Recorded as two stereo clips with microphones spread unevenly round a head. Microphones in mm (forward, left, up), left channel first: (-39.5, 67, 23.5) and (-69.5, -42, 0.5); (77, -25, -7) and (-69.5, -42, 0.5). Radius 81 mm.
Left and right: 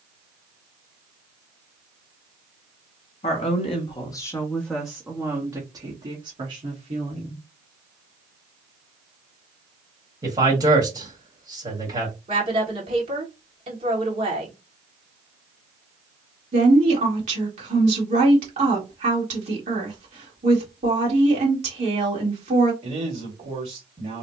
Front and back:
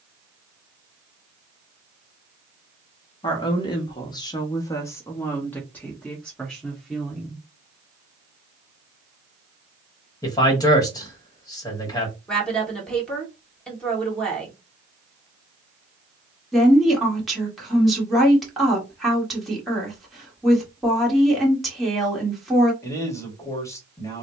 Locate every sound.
3.2 s a woman speaking: 60° left, 1.0 m; by 7.4 s 80° right, 1.8 m
10.2 s a man speaking: 55° right, 1.5 m
12.3 s a woman speaking: 75° right, 1.7 m
16.5 s a woman speaking: 80° right, 1.5 m
22.8 s a man speaking: 65° right, 1.6 m